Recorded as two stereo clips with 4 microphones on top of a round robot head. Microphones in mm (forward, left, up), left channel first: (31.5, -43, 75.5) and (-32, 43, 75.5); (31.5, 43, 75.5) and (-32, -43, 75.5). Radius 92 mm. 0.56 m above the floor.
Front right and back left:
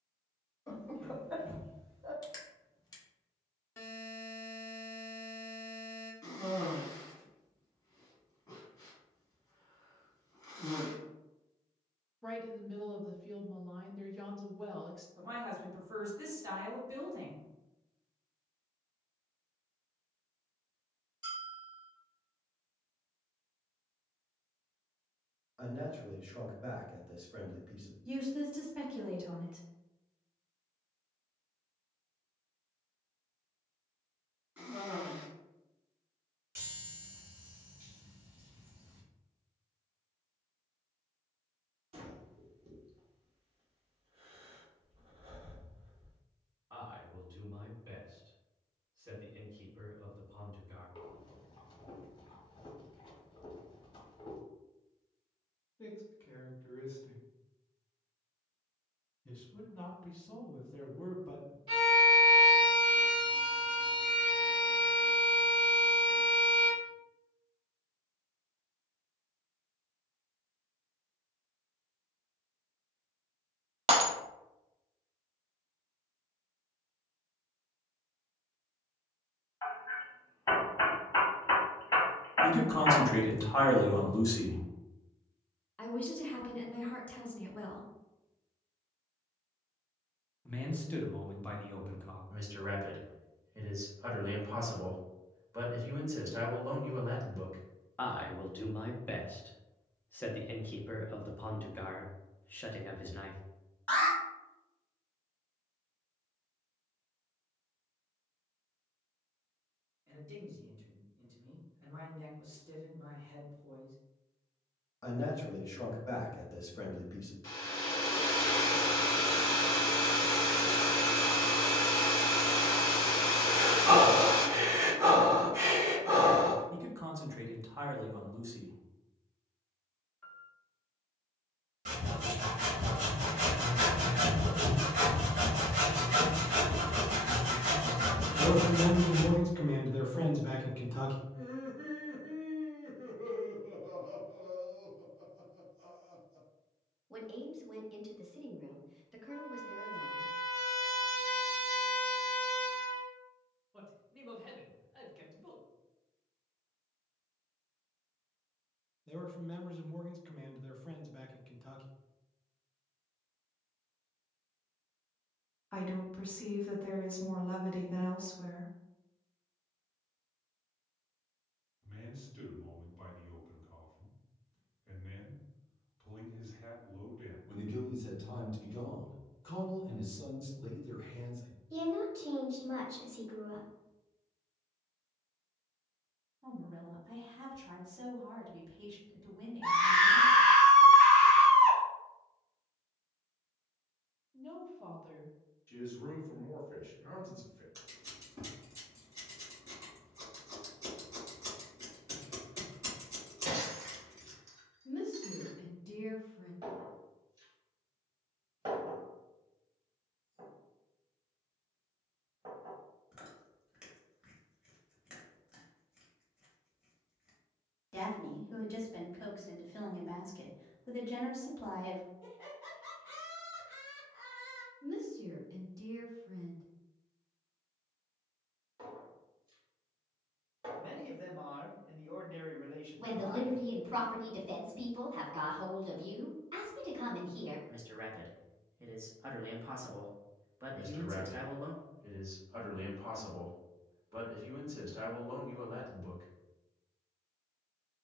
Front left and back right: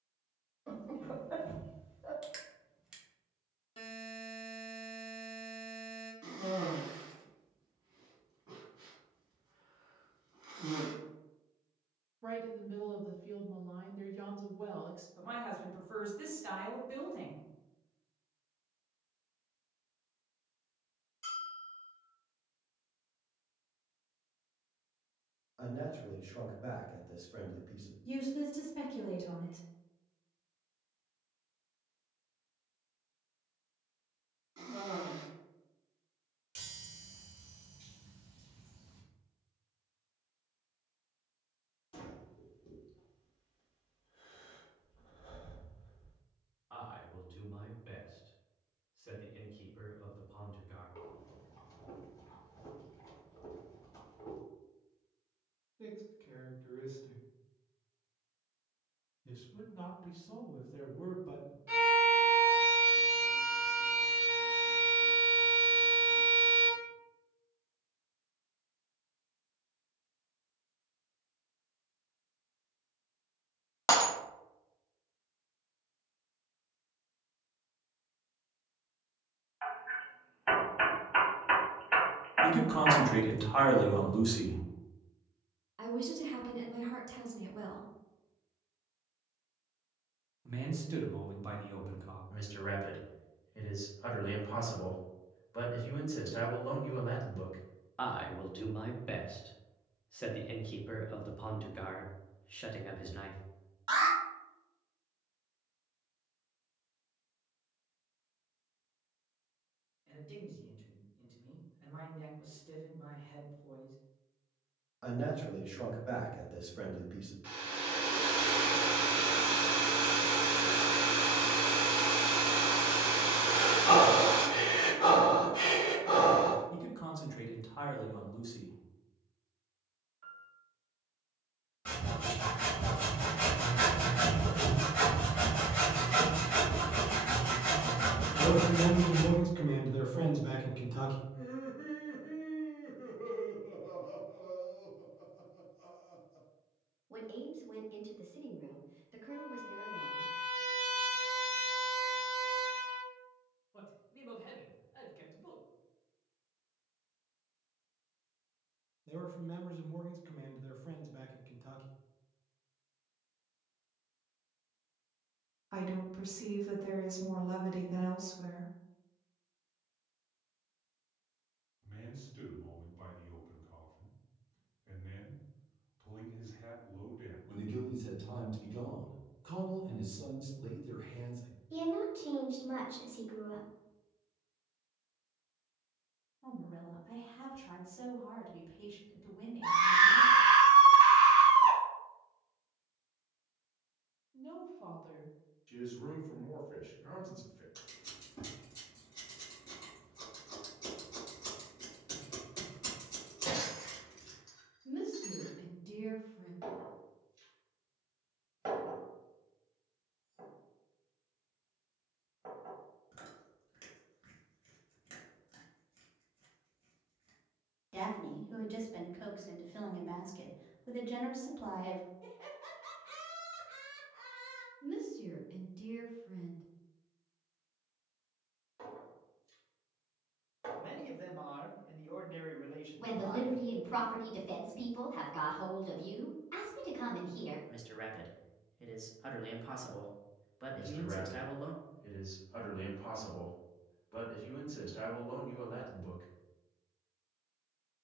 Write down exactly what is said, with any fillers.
Right in the middle of the field Malign, there yawns a well. Ex- but my husband prefers this style of building. I naturally shrunk back at this friendly piece of... Useless to speculate on it. I will do my best, said the innkeeper of the Pont du Gard. Sixth characteristic. This would not be so if there were but... He could concentrate entirely on Lucy. I wish it to happen, and my heart tells me it will. A man stood a moment by the open cop. Mister Rapid, it is utterly impossible. But if you insist, I will loan you a Latin book. I will do my best, said the innkeeper of the Pont du Gard, shutting up his knife. And a dignity entered into me, and my neck was stiffened, my head poised. I naturally shrunk back at this friendly piece of... He could concentrate entirely on Lucy. Both the Guns and Boys command their friends back in Kentucky. When Ames went into the sitting room, the colonel was there alone. What? Name of heaven! I've kept both. They were from members of Morgan's command to their friends back in Kentucky. I don't perceive that there is more levity than elsewhere. A man stood a moment by the open coffin, and then, pulling his hat low down... When the Gillies had time to be gone, Connell and his sons laid their hands... He had not changed much as he grew up. Oh, Marilla, I have tried so hard to be patient and to win Anthony's affection. No, Father. She has room for more fish. Nonsense of fish. Monsieur and dear friend. Daphne, who had just been coaxed into filling a basket with a generous supply of Monsieur and dear friend. Many of them are, in the ordinary relations When the life. Liberty and Property Defense people have got hold of you, ask me to come in here. Mister Rapid, it is utterly impossible. But if Mister you insist, Rapid, I will loan... It is utterly impossible. But if you insist, I will loan you a Latin book.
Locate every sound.
0.7 s laughter: 55° right, 1.0 m; by 2.1 s 165° left, 1.4 m
2.2 s crushing: 50° right, 0.9 m
3.8 s a buzzer: 15° left, 0.5 m
6.2 s a cough: 100° right, 1.5 m
12.2 s a woman speaking: 140° right, 0.6 m
15.2 s a woman speaking: 170° left, 1.2 m
21.2 s a bell: 105° left, 1.4 m
25.6 s a man speaking: 155° right, 1.3 m
28.1 s a woman speaking: 50° left, 0.9 m
34.6 s a cough: 170° right, 1.6 m
36.5 s a chime: 165° right, 0.9 m
41.9 s breathing: 95° left, 0.6 m
46.7 s a man speaking: 170° left, 1.7 m
51.0 s breathing: 5° right, 0.7 m
55.8 s a man speaking: 100° right, 1.0 m
59.2 s a man speaking: 10° left, 1.4 m
61.7 s a violin: 165° left, 1.1 m
73.9 s breaking glass: 110° left, 0.6 m
79.6 s hammering: 40° right, 1.0 m
82.4 s a man speaking: 30° right, 1.1 m
85.8 s a woman speaking: 120° right, 0.9 m
90.5 s a man speaking: 115° right, 0.7 m
92.3 s a man speaking: 90° left, 1.0 m
98.0 s a man speaking: 10° right, 0.6 m
103.9 s an alarm: 125° right, 1.3 m
110.1 s a man speaking: 165° left, 1.3 m
115.0 s a man speaking: 50° right, 1.0 m
117.4 s a hair dryer: 70° right, 1.4 m
123.5 s breathing: 75° left, 0.7 m
126.7 s a man speaking: 80° left, 0.7 m
130.2 s a piano: 125° right, 0.8 m
131.8 s sawing: 130° left, 1.0 m
138.4 s a man speaking: 115° right, 1.4 m
141.3 s laughter: 105° left, 1.4 m
147.1 s a woman speaking: 150° right, 0.8 m
149.3 s a trumpet: 5° left, 0.9 m
153.7 s a man speaking: 50° left, 1.0 m
159.1 s a man speaking: 135° right, 0.6 m
165.7 s a woman speaking: 125° right, 0.7 m
171.8 s a man speaking: 140° right, 1.4 m
177.5 s a man speaking: 100° right, 1.2 m
181.7 s a woman speaking: 175° left, 1.6 m
186.4 s a woman speaking: 105° left, 1.6 m
189.6 s a scream: 130° right, 0.9 m
194.3 s a woman speaking: 155° right, 0.9 m
195.7 s a man speaking: 30° right, 1.3 m
197.8 s scissors: 85° left, 1.3 m
203.4 s breaking glass: 110° left, 0.6 m
204.8 s a woman speaking: 90° right, 0.9 m
206.6 s a clink: 175° left, 1.2 m
213.1 s chewing: 155° right, 1.1 m
217.9 s a woman speaking: 80° right, 1.2 m
222.2 s laughter: 175° right, 1.6 m
224.8 s a woman speaking: 155° left, 1.2 m
228.8 s a clink: 175° left, 1.2 m
230.8 s a man speaking: 95° right, 0.9 m
233.0 s a woman speaking: 105° left, 1.6 m
237.7 s a man speaking: 135° left, 0.8 m
240.7 s a man speaking: 105° left, 1.1 m